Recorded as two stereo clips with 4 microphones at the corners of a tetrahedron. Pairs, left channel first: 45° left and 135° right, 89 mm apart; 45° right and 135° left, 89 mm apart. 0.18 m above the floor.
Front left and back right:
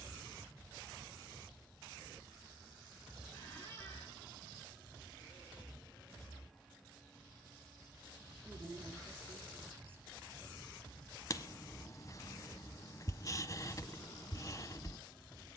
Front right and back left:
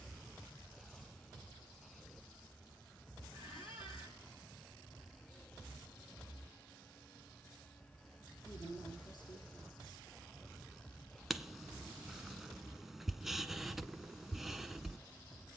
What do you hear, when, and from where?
3.3 s a squeak: 25° right, 9 m
8.4 s a woman speaking: 70° right, 3 m
11.3 s writing: 50° left, 0.7 m